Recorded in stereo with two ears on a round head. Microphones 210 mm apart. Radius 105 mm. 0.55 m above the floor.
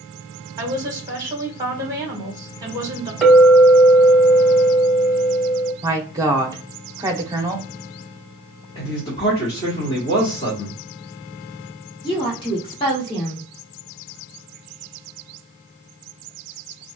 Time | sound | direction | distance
0.6 | a woman speaking | 15° right (ahead or behind) | 1.5 m
3.2 | a clink | 5° right (ahead or behind) | 2 m
5.8 | a woman speaking | 15° right (ahead or behind) | 0.9 m
8.8 | a man speaking | 25° left (ahead or behind) | 1.2 m
12.0 | a woman speaking | 20° left (ahead or behind) | 1.7 m